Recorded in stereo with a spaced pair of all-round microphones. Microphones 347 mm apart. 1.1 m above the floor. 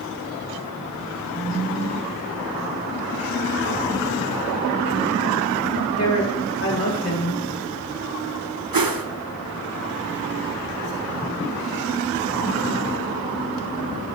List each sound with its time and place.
6.0 s a woman speaking: 45° left (ahead or behind), 2.5 m
8.7 s a whoosh: 80° right, 0.7 m